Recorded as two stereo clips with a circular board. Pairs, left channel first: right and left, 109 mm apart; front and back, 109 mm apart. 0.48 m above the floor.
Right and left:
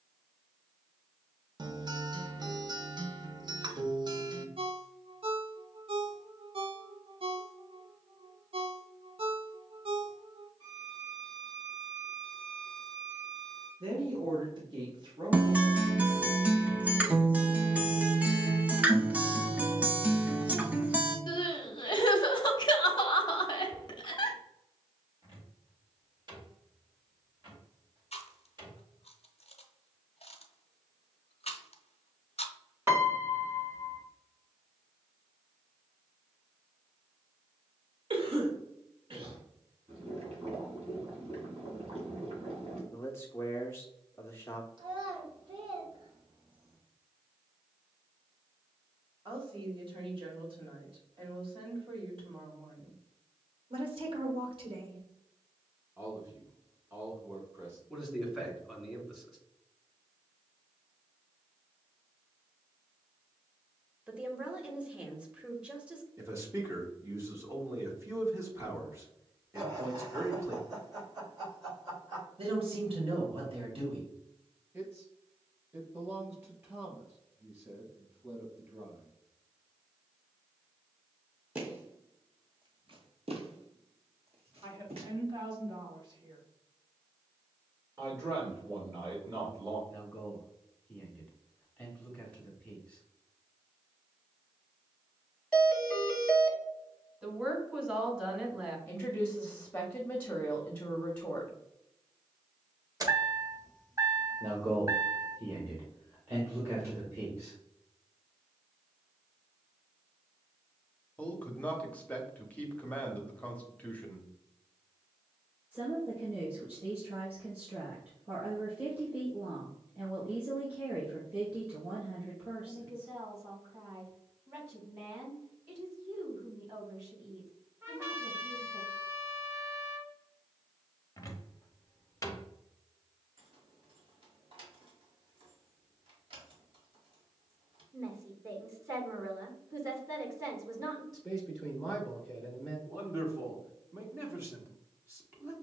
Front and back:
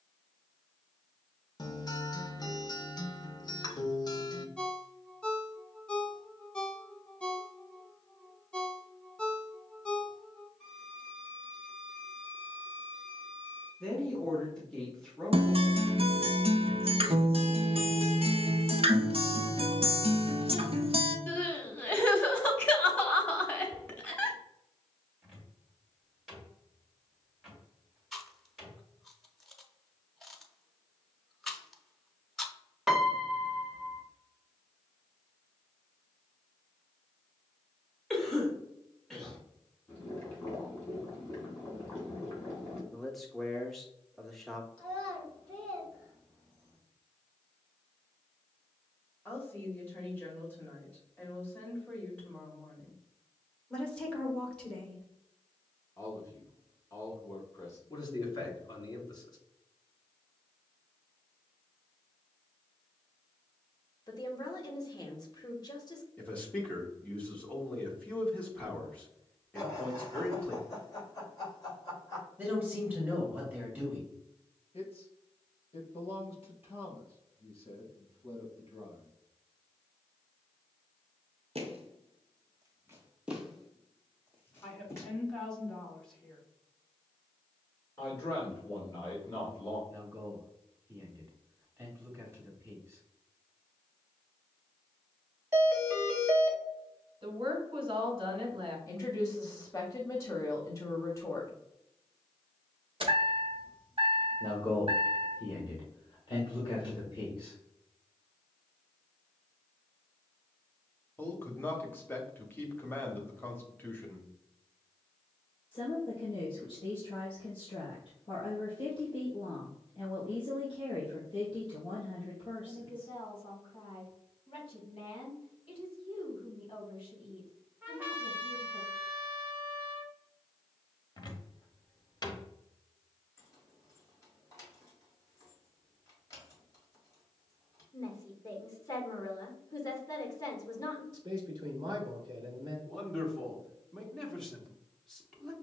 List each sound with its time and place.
1.6 s a guitar: 45° left, 0.6 m
4.6 s a ringtone: 80° left, 0.6 m
10.6 s a violin: 80° left, 1.4 m
13.8 s a woman speaking: 80° left, 1.3 m
15.3 s a guitar: 165° left, 0.6 m
21.3 s crying: 70° right, 0.8 m
25.2 s a cupboard door: 90° left, 1.8 m
28.1 s chewing: 90° right, 0.7 m
32.9 s a piano: 100° left, 1.1 m
38.1 s a cough: 85° left, 1.1 m
39.9 s boiling: 65° left, 2 m
42.9 s a man speaking: 85° right, 0.7 m
44.8 s a child speaking: 75° left, 0.9 m
49.2 s a woman speaking: 70° left, 2 m
53.7 s a woman speaking: 80° left, 1.7 m
56.0 s a man speaking: 40° left, 1.0 m
57.9 s a man speaking: 5° left, 1.5 m
64.1 s a woman speaking: 15° left, 1.1 m
66.2 s a man speaking: 60° left, 1.3 m
69.5 s laughter: 50° left, 1.9 m
72.4 s a man speaking: 95° left, 1.5 m
74.7 s a man speaking: 25° left, 2 m
81.5 s footsteps: 165° left, 1.1 m; by 85.1 s 65° left, 1.8 m
84.6 s a woman speaking: 80° left, 1.6 m
88.0 s a man speaking: 50° left, 1.7 m
89.9 s a man speaking: 155° right, 1.4 m
95.5 s a doorbell: 155° right, 1.4 m
97.2 s a woman speaking: 160° left, 1.5 m
98.9 s a woman speaking: 30° right, 0.9 m
103.0 s a chime: 145° left, 0.8 m
104.4 s a man speaking: 30° left, 1.3 m
111.2 s a man speaking: 40° right, 0.9 m
115.7 s a woman speaking: 25° left, 2.0 m
122.7 s a woman speaking: 35° left, 2 m
127.8 s a trumpet: 125° left, 1.1 m
131.2 s a cupboard door: 40° right, 0.6 m
133.4 s keys jangling: 60° left, 1.8 m
137.9 s a woman speaking: 45° left, 1.3 m
141.1 s a man speaking: 170° right, 0.8 m
142.9 s a man speaking: 75° left, 1.4 m